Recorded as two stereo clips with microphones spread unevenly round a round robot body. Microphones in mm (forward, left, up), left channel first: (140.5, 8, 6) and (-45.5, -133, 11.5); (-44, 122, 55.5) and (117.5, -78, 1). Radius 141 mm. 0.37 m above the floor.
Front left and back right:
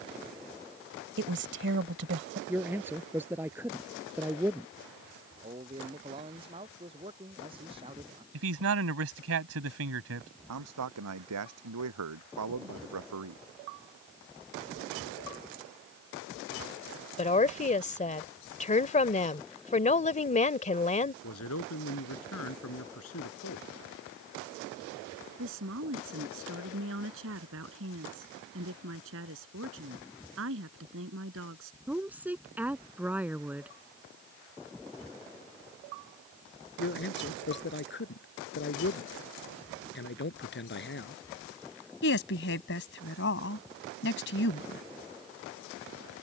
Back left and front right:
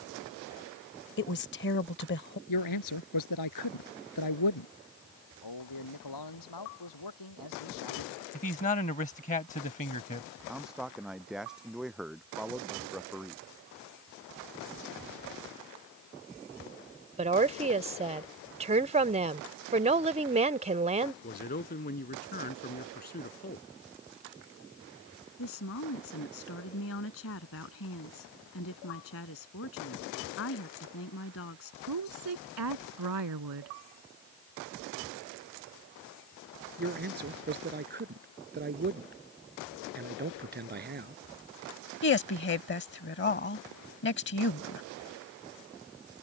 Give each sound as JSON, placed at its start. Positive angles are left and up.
{"t": 1.2, "sound": "a woman speaking", "azimuth_deg": 180}
{"t": 2.5, "sound": "a man speaking", "azimuth_deg": 135}
{"t": 5.4, "sound": "a man speaking", "azimuth_deg": 145}
{"t": 8.3, "sound": "a man speaking", "azimuth_deg": -165}
{"t": 10.5, "sound": "a man speaking", "azimuth_deg": -140}
{"t": 17.2, "sound": "a woman speaking", "azimuth_deg": -10}
{"t": 21.2, "sound": "a man speaking", "azimuth_deg": 75}
{"t": 25.4, "sound": "a woman speaking", "azimuth_deg": 175}
{"t": 31.9, "sound": "a woman speaking", "azimuth_deg": -60}
{"t": 36.8, "sound": "a man speaking", "azimuth_deg": 0}
{"t": 42.0, "sound": "a woman speaking", "azimuth_deg": 80}